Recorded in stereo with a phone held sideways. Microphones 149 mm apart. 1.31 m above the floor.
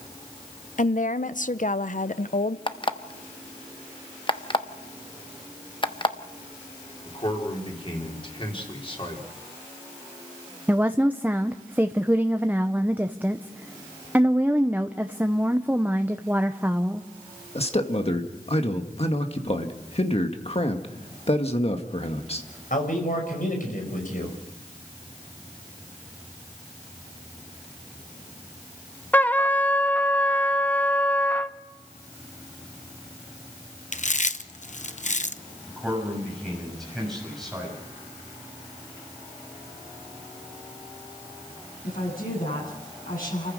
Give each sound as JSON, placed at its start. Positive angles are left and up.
{"t": 0.8, "sound": "a woman speaking", "side_deg": 65, "distance_m": 0.7}
{"t": 2.7, "sound": "an alarm clock", "side_deg": 35, "distance_m": 0.7}
{"t": 7.0, "sound": "a man speaking", "side_deg": 40, "distance_m": 4.0}
{"t": 10.7, "sound": "a woman speaking", "side_deg": -10, "distance_m": 0.7}
{"t": 17.6, "sound": "a man speaking", "side_deg": 45, "distance_m": 1.6}
{"t": 22.7, "sound": "a man speaking", "side_deg": 70, "distance_m": 5.5}
{"t": 29.1, "sound": "a trumpet", "side_deg": 10, "distance_m": 0.6}
{"t": 33.9, "sound": "chewing", "side_deg": 55, "distance_m": 0.7}
{"t": 35.7, "sound": "a man speaking", "side_deg": 0, "distance_m": 7.0}
{"t": 41.8, "sound": "a woman speaking", "side_deg": 75, "distance_m": 8.5}